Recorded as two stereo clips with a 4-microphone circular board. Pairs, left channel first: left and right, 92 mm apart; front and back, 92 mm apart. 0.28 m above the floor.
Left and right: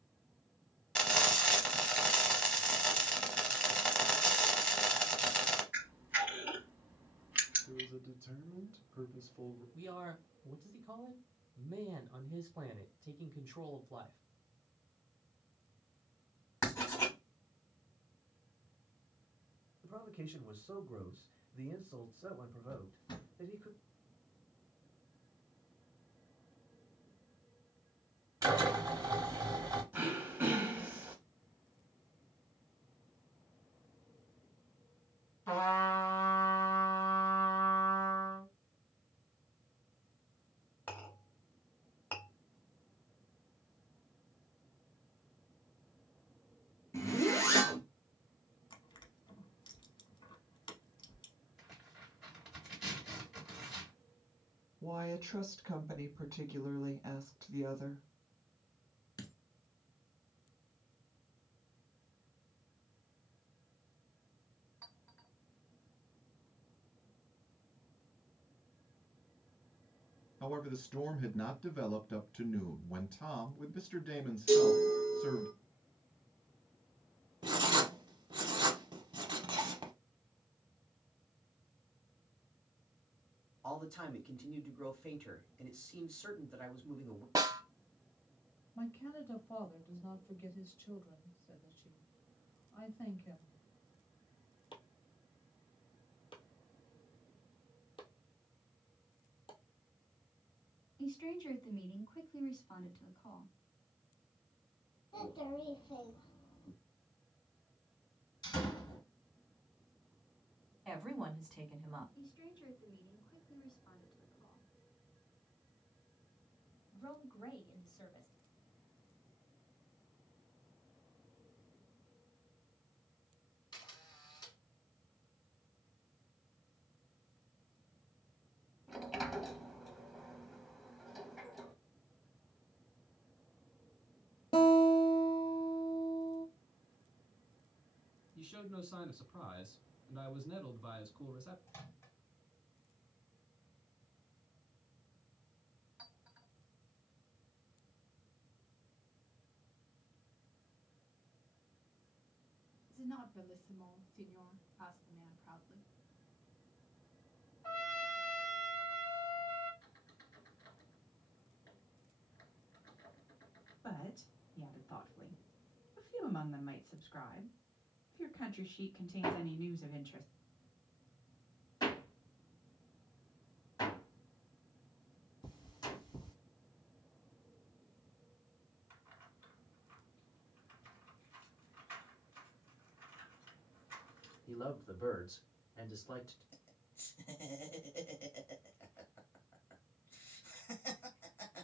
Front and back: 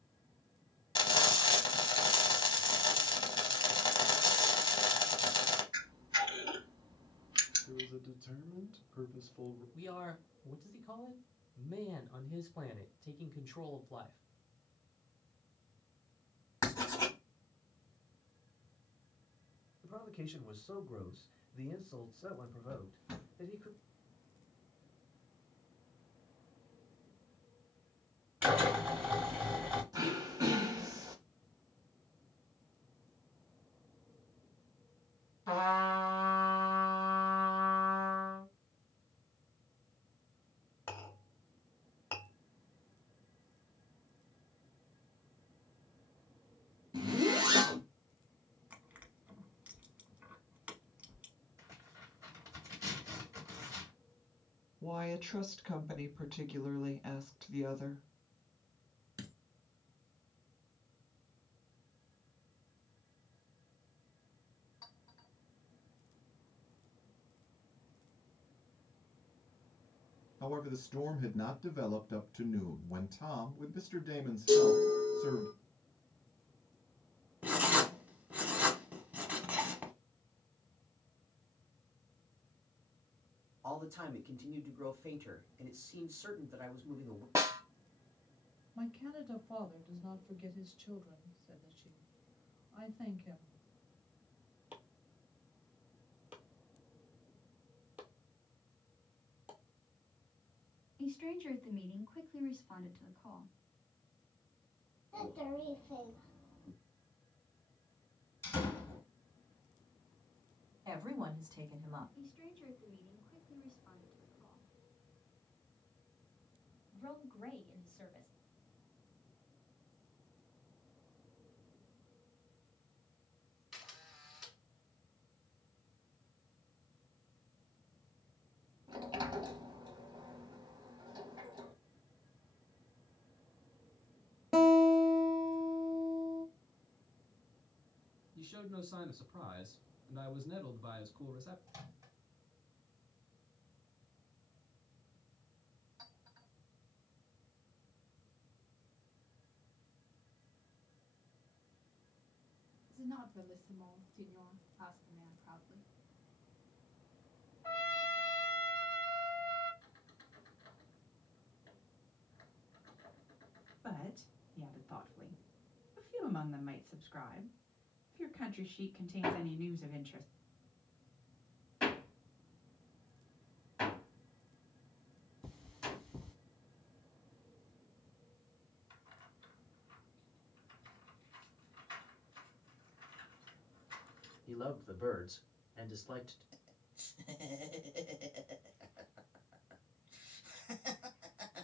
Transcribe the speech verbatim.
Choose a determined, purposeful... We are, what does he call it? Man on his planet, taking control of life. The provocation was so gross, the insults that one provoked, that he could... Why a trust company particularly? Asked the other. However, the storm had not developed up to noon when Tom, with Mister Damon's help, served... All the time it continued to grow fainter, and it seemed certain that I was moving away. My Canada father does not forget his children, said the chief. I thank him. A stranger at the meeting quickly responded to the call. Everyone has taken him up. A stranger at the meeting quickly responded to the call. Grown gray in the service. He showed no sign of surprise, and I was nettled by his cool reception. Is it not bellissimo, signor? Asked the man proudly. But, he added thoughtfully, a few among them might subscribe. If your country sheet contains any news of interest. He loved the birds and disliked...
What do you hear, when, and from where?
0.9 s frying: 15° left, 0.8 m
5.7 s a camera shutter: 160° right, 0.9 m
7.7 s a man speaking: 120° right, 1.0 m
9.7 s a man speaking: 65° right, 1.0 m
16.6 s writing: 45° left, 2.0 m
19.8 s a man speaking: 65° right, 0.9 m
22.7 s a drawer: 95° left, 1.7 m
28.4 s a drill: 120° right, 1.9 m
29.9 s throat clearing: 155° right, 0.7 m
35.5 s a trumpet: 40° left, 2 m
40.9 s a clink: 40° left, 1.0 m
46.9 s a zipper: 145° left, 0.8 m
48.7 s crushing: 105° left, 0.7 m
51.6 s tearing paper: 170° right, 1.9 m
54.8 s a woman speaking: 95° right, 1.3 m
59.2 s a dropped coin: 130° left, 0.8 m
64.8 s a clink: 30° left, 1.3 m
70.4 s a man speaking: 20° left, 1.5 m
74.5 s a chime: 155° right, 1.4 m
77.4 s writing: 110° right, 0.6 m
83.6 s a man speaking: 160° left, 1.5 m
87.3 s a snare drum: 130° right, 0.5 m
88.8 s a woman speaking: 105° left, 1.3 m
94.7 s chopping: 105° left, 1.1 m
101.0 s a woman speaking: 75° left, 2 m
105.1 s a child speaking: 70° left, 1.4 m
108.4 s a door slam: 60° left, 1.9 m
110.8 s a woman speaking: 175° right, 1.9 m
112.2 s a woman speaking: 80° left, 2 m
116.9 s a woman speaking: 80° left, 2.5 m
123.7 s a camera shutter: 90° left, 2 m
128.9 s a sliding door: straight behind, 0.5 m
134.5 s a guitar: 90° left, 0.7 m
138.3 s a man speaking: 165° right, 2.5 m
141.7 s a microwave: 140° left, 1.3 m
146.0 s a clink: 160° right, 1.2 m
152.9 s a woman speaking: 175° left, 1.9 m
157.6 s a trumpet: 60° left, 1.6 m
159.8 s a squeak: 45° left, 1.8 m
163.8 s a woman speaking: 75° left, 1.9 m
169.2 s hammering: 80° left, 1.1 m
175.4 s cutlery clinking: 85° left, 1.1 m
178.9 s keys jangling: 155° right, 1.8 m
184.5 s a man speaking: 90° left, 1.7 m
186.5 s laughter: 125° left, 1.2 m